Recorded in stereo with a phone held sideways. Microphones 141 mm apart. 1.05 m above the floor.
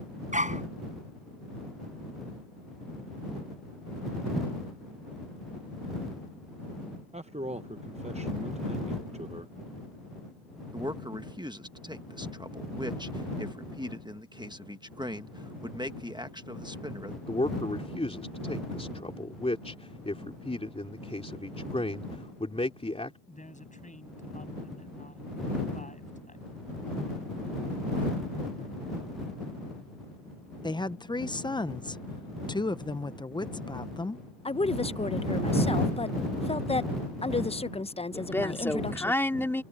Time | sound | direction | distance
0.3 | a dog barking | 65° right (ahead or behind) | ?
7.1 | a man speaking | 50° right (ahead or behind) | ?
10.7 | a man speaking | 30° right (ahead or behind) | ?
17.3 | a man speaking | 45° left (ahead or behind) | ?
23.3 | a woman speaking | 60° left (ahead or behind) | ?
30.6 | a woman speaking | 30° left (ahead or behind) | ?
34.5 | a woman speaking | 45° left (ahead or behind) | ?
38.1 | a woman speaking | 15° left (ahead or behind) | ?